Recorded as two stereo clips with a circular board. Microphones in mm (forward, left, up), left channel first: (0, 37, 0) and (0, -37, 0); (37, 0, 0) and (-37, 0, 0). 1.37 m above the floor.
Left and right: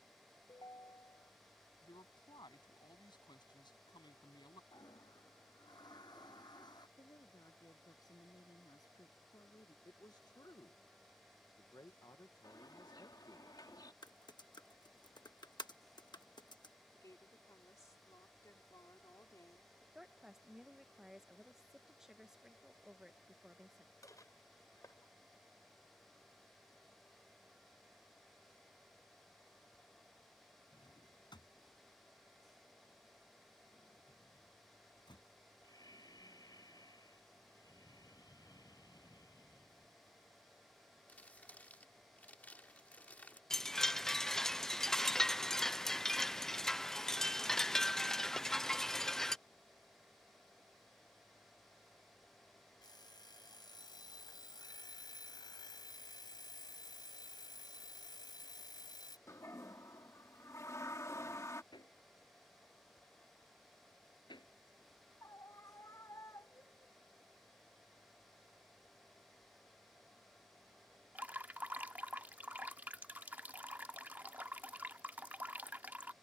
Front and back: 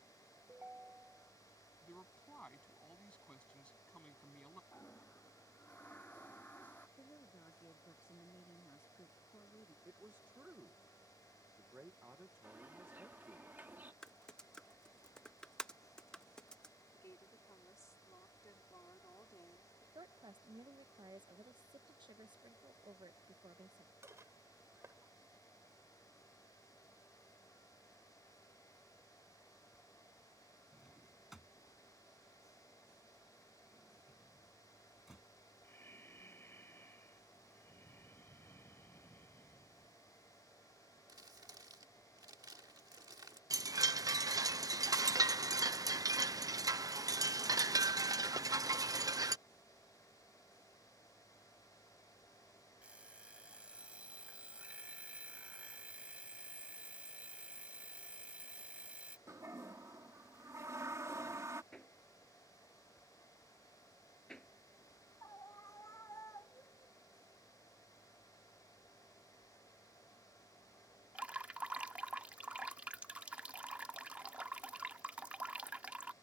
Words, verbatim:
The reply to all these questions coming from the electric. The little dog read books in the meeting house proved poor Rudy. It was true. The great auditorium was empty. The gate of the palace, locked and barred all day. A short quest merely requires a little sip of sugar sprinkled over it before being sent.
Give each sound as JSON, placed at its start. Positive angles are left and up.
{"t": 0.5, "sound": "a ringtone", "azimuth_deg": 115}
{"t": 1.8, "sound": "a man speaking", "azimuth_deg": 75}
{"t": 4.7, "sound": "a toilet flushing", "azimuth_deg": 65}
{"t": 7.0, "sound": "a woman speaking", "azimuth_deg": 55}
{"t": 9.8, "sound": "a man speaking", "azimuth_deg": 120}
{"t": 12.4, "sound": "a bird", "azimuth_deg": 115}
{"t": 14.0, "sound": "typing on a keyboard", "azimuth_deg": 80}
{"t": 16.9, "sound": "a woman speaking", "azimuth_deg": 50}
{"t": 19.9, "sound": "a woman speaking", "azimuth_deg": -175}
{"t": 24.0, "sound": "dishes clattering", "azimuth_deg": 130}
{"t": 30.7, "sound": "a drawer", "azimuth_deg": 95}
{"t": 35.6, "sound": "breathing", "azimuth_deg": 60}
{"t": 41.1, "sound": "crumpling", "azimuth_deg": 160}
{"t": 43.5, "sound": "a chime", "azimuth_deg": 175}
{"t": 52.8, "sound": "an alarm clock", "azimuth_deg": 110}
{"t": 59.3, "sound": "a toilet flushing", "azimuth_deg": 135}
{"t": 61.7, "sound": "hammering", "azimuth_deg": 85}
{"t": 65.2, "sound": "a scream", "azimuth_deg": 45}
{"t": 71.2, "sound": "dripping", "azimuth_deg": -125}